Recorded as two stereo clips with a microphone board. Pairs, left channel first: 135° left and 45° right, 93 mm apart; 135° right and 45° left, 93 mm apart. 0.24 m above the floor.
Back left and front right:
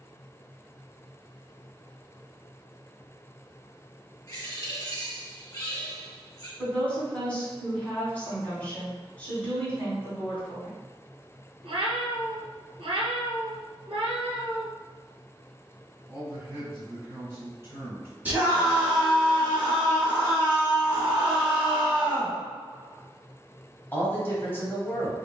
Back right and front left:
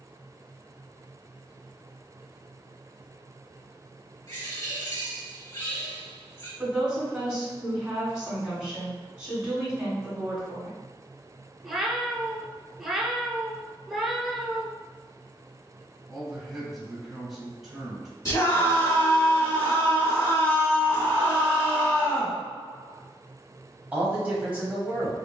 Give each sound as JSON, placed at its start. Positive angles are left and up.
{"t": 4.3, "sound": "a bird", "azimuth_deg": 180, "distance_m": 1.2}
{"t": 6.6, "sound": "a woman speaking", "azimuth_deg": 105, "distance_m": 1.4}
{"t": 11.6, "sound": "a cat meowing", "azimuth_deg": -45, "distance_m": 0.7}
{"t": 16.1, "sound": "a man speaking", "azimuth_deg": -35, "distance_m": 1.5}
{"t": 18.2, "sound": "a scream", "azimuth_deg": -105, "distance_m": 1.4}
{"t": 23.9, "sound": "a man speaking", "azimuth_deg": 100, "distance_m": 1.0}